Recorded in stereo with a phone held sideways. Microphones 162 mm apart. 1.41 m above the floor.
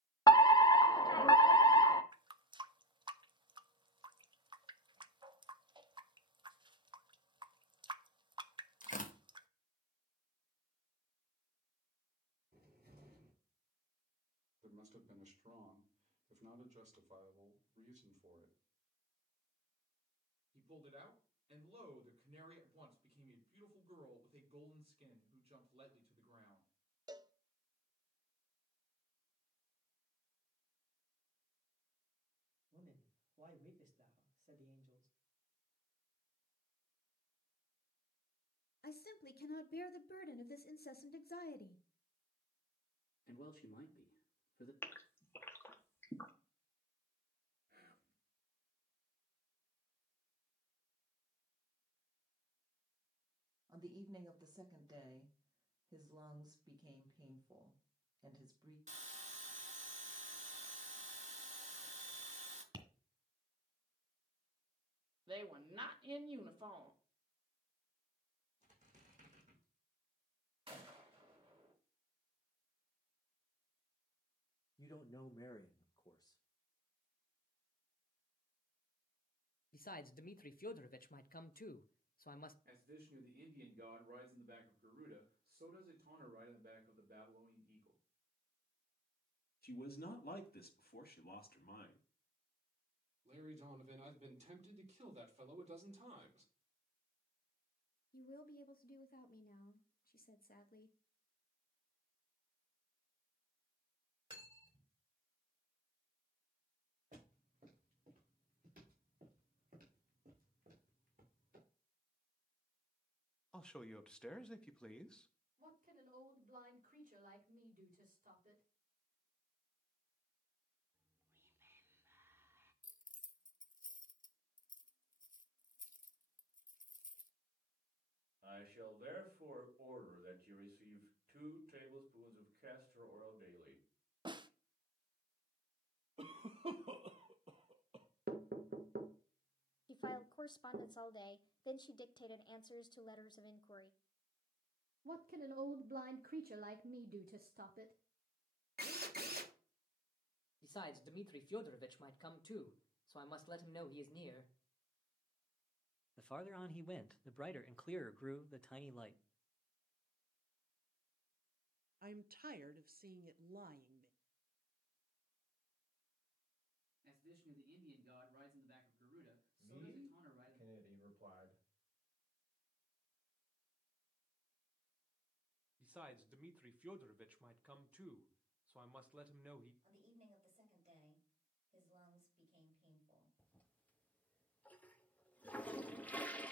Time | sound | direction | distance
0.3 | a fire alarm | 25° left (ahead or behind) | 0.8 m
2.1 | a running tap | 30° right (ahead or behind) | 0.6 m
8.8 | tearing paper | 55° left (ahead or behind) | 0.9 m
12.5 | a cupboard door | 75° right (ahead or behind) | 4.5 m
14.6 | a man speaking | 45° right (ahead or behind) | 4 m
20.5 | a man speaking | 45° right (ahead or behind) | 4.5 m
27.1 | a cowbell | 25° right (ahead or behind) | 0.5 m
32.7 | a man speaking | 50° right (ahead or behind) | 3.5 m
38.8 | a woman speaking | 80° left | 1.0 m
43.3 | a man speaking | 80° left | 2 m
44.8 | a gasp | 15° left (ahead or behind) | 1.3 m
47.7 | whispering | 90° right | 2.0 m
53.7 | a woman speaking | 25° right (ahead or behind) | 1.3 m
58.9 | a bell | 50° right (ahead or behind) | 1.7 m
62.7 | tapping | 25° right (ahead or behind) | 1.9 m
65.3 | a woman speaking | 30° right (ahead or behind) | 2 m
68.6 | a squeak | 50° right (ahead or behind) | 4.5 m
70.7 | a gunshot | 35° right (ahead or behind) | 3 m
74.8 | a man speaking | 20° left (ahead or behind) | 1.0 m
79.7 | a man speaking | 65° left (ahead or behind) | 0.7 m
82.7 | a man speaking | 90° right | 2 m
89.6 | a man speaking | 75° left (ahead or behind) | 2.5 m
93.2 | a man speaking | 45° right (ahead or behind) | 3 m
98.1 | a woman speaking | 65° left (ahead or behind) | 1.5 m
104.3 | cutlery clinking | 35° right (ahead or behind) | 3 m
107.1 | footsteps | 55° right (ahead or behind) | 6.5 m
113.5 | a man speaking | 5° left (ahead or behind) | 1.0 m
115.6 | a woman speaking | 60° right (ahead or behind) | 6 m
120.9 | whispering | 15° right (ahead or behind) | 1.2 m
122.8 | keys jangling | 55° left (ahead or behind) | 0.5 m
128.4 | a man speaking | 75° right (ahead or behind) | 3.5 m
134.2 | a snare drum | 30° right (ahead or behind) | 0.5 m
136.2 | a cough | 40° right (ahead or behind) | 0.9 m
138.3 | knocking | 85° right | 1.3 m
139.9 | a woman speaking | 30° left (ahead or behind) | 0.7 m
145.1 | a woman speaking | 70° right (ahead or behind) | 0.7 m
148.8 | a drill | 80° right | 1.5 m
150.6 | a man speaking | 25° left (ahead or behind) | 1.3 m
156.2 | a man speaking | 5° left (ahead or behind) | 0.7 m
162.0 | a woman speaking | 70° right (ahead or behind) | 0.7 m
167.0 | a man speaking | 85° right | 3.5 m
169.6 | a man speaking | 65° right (ahead or behind) | 6.5 m
175.8 | a man speaking | 10° right (ahead or behind) | 1.1 m
179.8 | a woman speaking | 50° right (ahead or behind) | 5 m
183.4 | a toilet flushing | 10° left (ahead or behind) | 0.7 m